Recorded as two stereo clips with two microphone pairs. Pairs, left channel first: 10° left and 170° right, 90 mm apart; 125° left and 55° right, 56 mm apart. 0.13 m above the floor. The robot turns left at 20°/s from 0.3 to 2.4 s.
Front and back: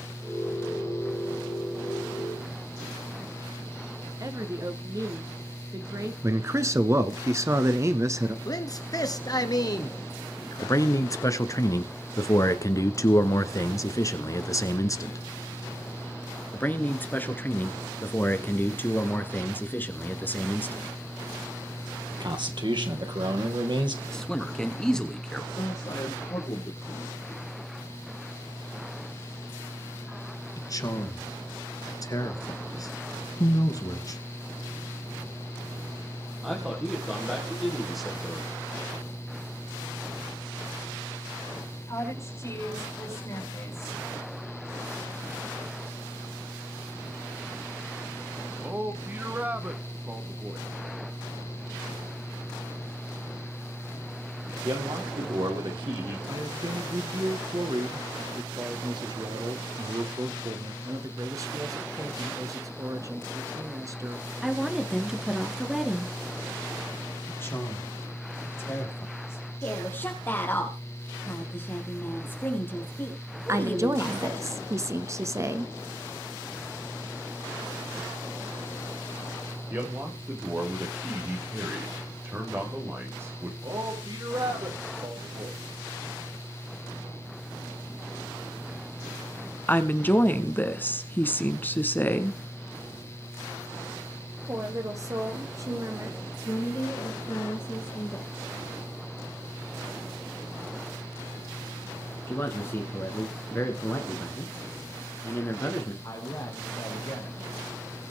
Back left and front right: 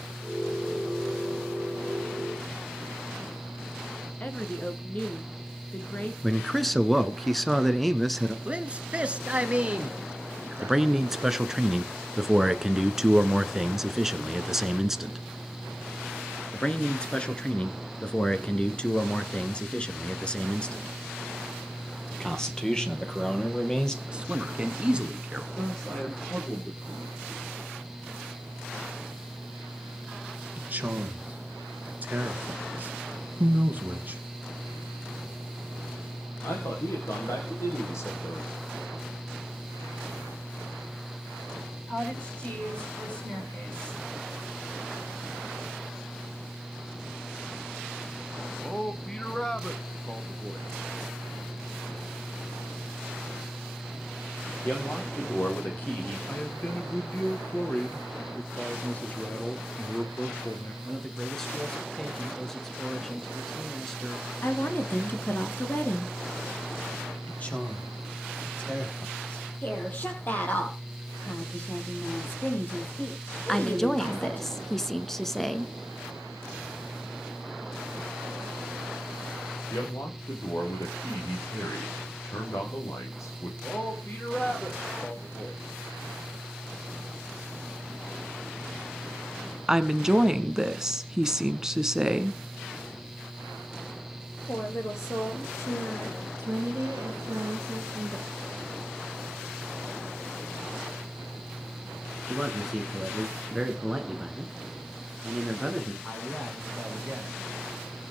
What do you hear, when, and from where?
4.2 s a woman speaking: 175° left, 1.9 m
6.2 s a man speaking: 150° right, 1.3 m
8.4 s a man speaking: 5° left, 1.7 m
10.6 s a man speaking: 30° left, 1.4 m
16.5 s a man speaking: 70° left, 1.9 m
22.1 s a man speaking: 155° right, 3 m
24.1 s a man speaking: 60° right, 1.6 m
25.5 s a man speaking: 55° left, 4.5 m
30.6 s a man speaking: 10° right, 2.5 m
36.4 s a man speaking: 100° left, 5.5 m
41.9 s a woman speaking: 65° left, 8.5 m
48.6 s a man speaking: 165° left, 1.3 m
54.6 s a man speaking: 175° left, 4.5 m
56.3 s a man speaking: straight behind, 3 m
60.8 s a man speaking: 155° right, 1.6 m
64.4 s a woman speaking: 105° left, 2 m
67.3 s a man speaking: 70° left, 4 m
69.6 s a woman speaking: 75° left, 5.5 m
73.5 s a woman speaking: 155° right, 1.4 m
79.7 s a man speaking: 130° left, 5 m
83.6 s a man speaking: 175° left, 4.5 m
89.7 s a woman speaking: 15° left, 1.2 m
94.5 s a woman speaking: 145° left, 3 m
96.4 s a woman speaking: 25° right, 2.0 m
102.3 s a man speaking: 25° left, 1.7 m
106.0 s a man speaking: 60° left, 6 m